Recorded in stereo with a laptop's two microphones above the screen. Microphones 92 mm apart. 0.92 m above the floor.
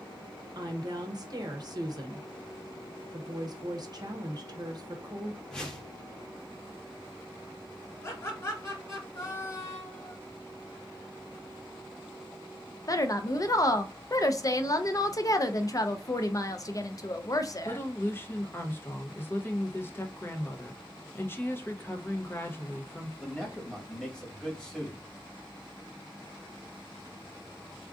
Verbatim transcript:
I'm downstairs, Susan. The boy's voice challenged hers for cold. Better not move at all. Better stay in London altogether than travel forty miles to get into a worse air. Little Lucian Armstrong is living with his step-grandmother, and she is recovering gradually from... The necker mutton makes a good soup.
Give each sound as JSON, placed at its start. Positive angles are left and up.
{"t": 0.6, "sound": "a woman speaking", "side_deg": -45, "distance_m": 0.6}
{"t": 5.5, "sound": "a whoosh", "side_deg": 10, "distance_m": 1.0}
{"t": 8.0, "sound": "laughter", "side_deg": 35, "distance_m": 2.5}
{"t": 12.9, "sound": "a woman speaking", "side_deg": 40, "distance_m": 0.5}
{"t": 17.6, "sound": "a woman speaking", "side_deg": 25, "distance_m": 0.7}
{"t": 23.2, "sound": "a man speaking", "side_deg": 10, "distance_m": 1.5}